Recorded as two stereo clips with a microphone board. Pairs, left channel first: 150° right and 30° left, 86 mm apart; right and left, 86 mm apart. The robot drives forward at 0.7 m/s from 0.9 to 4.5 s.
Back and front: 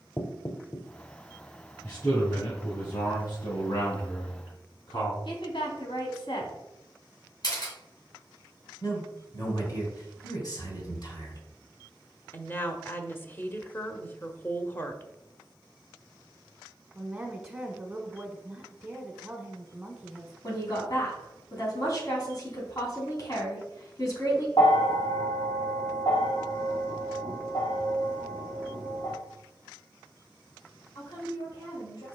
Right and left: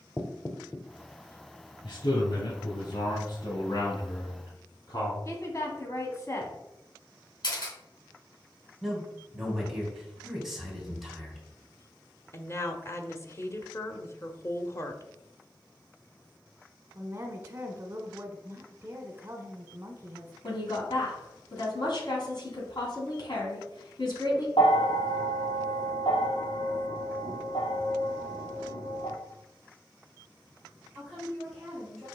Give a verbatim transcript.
He stood a minute with his arms still around her and coughed. Give me back the right set. No, no, my dear. You're excited and tired. And now Agnes hated her with her whole heart. When man returned, the little boy did not dare to tell him that the monkey had... When he got back, with as much grass as he could possibly carry, he was greatly...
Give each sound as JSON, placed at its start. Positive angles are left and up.
{"t": 0.2, "sound": "knocking", "azimuth_deg": -150, "distance_m": 0.6}
{"t": 1.8, "sound": "a man speaking", "azimuth_deg": -80, "distance_m": 2.5}
{"t": 5.2, "sound": "a woman speaking", "azimuth_deg": -140, "distance_m": 2.0}
{"t": 7.4, "sound": "a camera shutter", "azimuth_deg": -115, "distance_m": 3.5}
{"t": 8.8, "sound": "a man speaking", "azimuth_deg": 175, "distance_m": 3.5}
{"t": 12.3, "sound": "a woman speaking", "azimuth_deg": -105, "distance_m": 1.0}
{"t": 16.9, "sound": "a woman speaking", "azimuth_deg": 110, "distance_m": 1.0}
{"t": 20.4, "sound": "a woman speaking", "azimuth_deg": -110, "distance_m": 3.0}
{"t": 24.6, "sound": "a bell", "azimuth_deg": -100, "distance_m": 2.5}
{"t": 30.9, "sound": "a woman speaking", "azimuth_deg": 180, "distance_m": 3.5}